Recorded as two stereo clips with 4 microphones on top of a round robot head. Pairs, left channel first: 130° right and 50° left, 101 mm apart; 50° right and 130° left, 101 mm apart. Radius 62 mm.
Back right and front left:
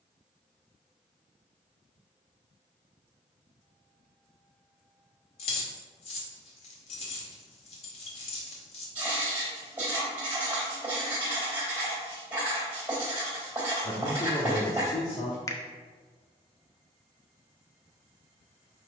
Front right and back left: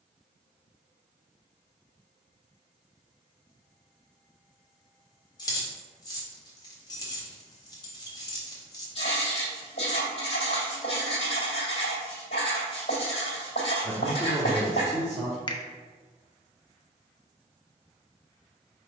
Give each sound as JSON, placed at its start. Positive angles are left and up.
{"t": 5.4, "sound": "keys jangling", "azimuth_deg": -105, "distance_m": 1.7}
{"t": 8.9, "sound": "writing", "azimuth_deg": -25, "distance_m": 2.0}
{"t": 13.8, "sound": "a man speaking", "azimuth_deg": -125, "distance_m": 1.5}
{"t": 15.5, "sound": "a finger snap", "azimuth_deg": -80, "distance_m": 0.8}